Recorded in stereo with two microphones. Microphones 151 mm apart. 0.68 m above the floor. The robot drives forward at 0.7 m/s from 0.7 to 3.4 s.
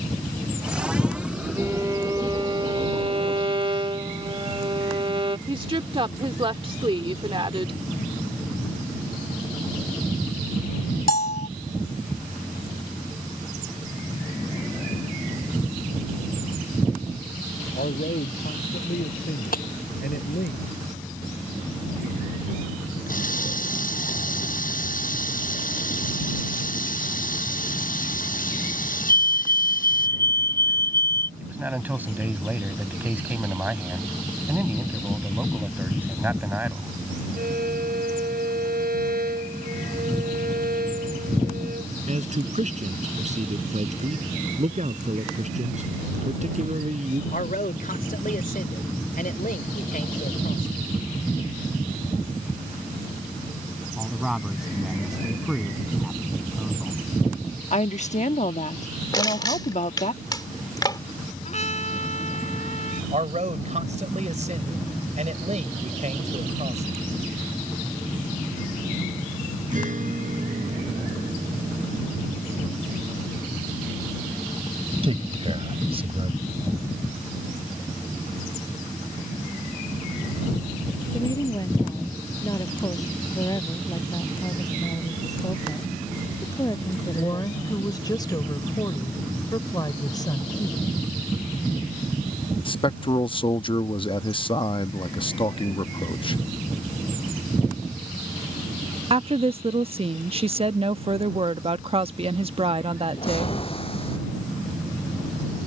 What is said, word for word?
He stripped up his left sleeve and added, "Our road constantly ascends, and it links Not until some days later that the case came into my hands, and in the interval, the local authorities had not been idle. As to Christians, proceeded Fledgeby, look out, fellow Christians, particularly you. Our road constantly ascended, and at length we came to a crossing. All the robberies unanimously approved of the captain's proposal. I understand all that, and I'll help about that. Our road constantly ascended, and at length we came to a crossing. Take care, Sigurd. The meeting went on, not of course forever, like that harvest melody he spoke of, but for a considerable Warren, time. Who was just over forty, replied with some heat. The spectral soldier was at his side like a stalking reproach. After this little scene, she said no further word about Crosby and his bride on that day.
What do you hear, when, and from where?
1.6 s a violin: 20° right (ahead or behind); by 5.4 s 35° right (ahead or behind)
5.5 s a woman speaking: 35° right (ahead or behind)
11.1 s a bell: 85° left
17.8 s a man speaking: 85° left
19.5 s breaking glass: 75° left (ahead or behind)
23.1 s a running tap: 65° left (ahead or behind)
29.1 s a fire alarm: 20° left (ahead or behind)
31.4 s a man speaking: 10° right (ahead or behind)
37.4 s a violin: 85° right
42.1 s a man speaking: 50° right (ahead or behind)
47.3 s a man speaking: 70° left (ahead or behind)
54.0 s a man speaking: 5° right (ahead or behind)
57.7 s a woman speaking: 50° left (ahead or behind)
59.1 s crushing: 25° left (ahead or behind)
61.5 s a trumpet: 50° left (ahead or behind)
63.1 s a man speaking: 50° right (ahead or behind)
69.7 s a guitar: 60° right (ahead or behind)
75.0 s a man speaking: 40° right (ahead or behind)
81.1 s a woman speaking: 25° left (ahead or behind)
87.2 s a woman speaking: 25° left (ahead or behind)
92.7 s a man speaking: 35° left (ahead or behind)
99.1 s a woman speaking: 40° right (ahead or behind)
103.0 s a whoosh: 40° left (ahead or behind)